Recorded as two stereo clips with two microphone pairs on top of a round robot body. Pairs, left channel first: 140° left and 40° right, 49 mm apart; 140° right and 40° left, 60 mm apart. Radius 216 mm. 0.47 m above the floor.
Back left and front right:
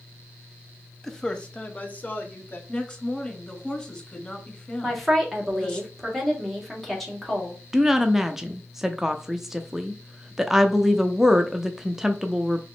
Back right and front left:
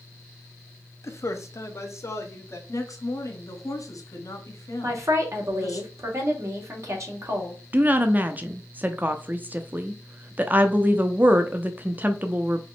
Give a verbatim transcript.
The first time I saw you that next morning, the horses could not be found. My fright, I believe, the... prevented me from catching cold. Do not imagine, said Godfrey stiffly, that I believe a word of the contemptible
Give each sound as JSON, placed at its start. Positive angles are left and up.
{"t": 1.0, "sound": "a man speaking", "azimuth_deg": -135, "distance_m": 1.3}
{"t": 2.7, "sound": "a woman speaking", "azimuth_deg": -145, "distance_m": 1.7}
{"t": 4.8, "sound": "a woman speaking", "azimuth_deg": 45, "distance_m": 2.0}
{"t": 7.7, "sound": "a woman speaking", "azimuth_deg": 25, "distance_m": 0.8}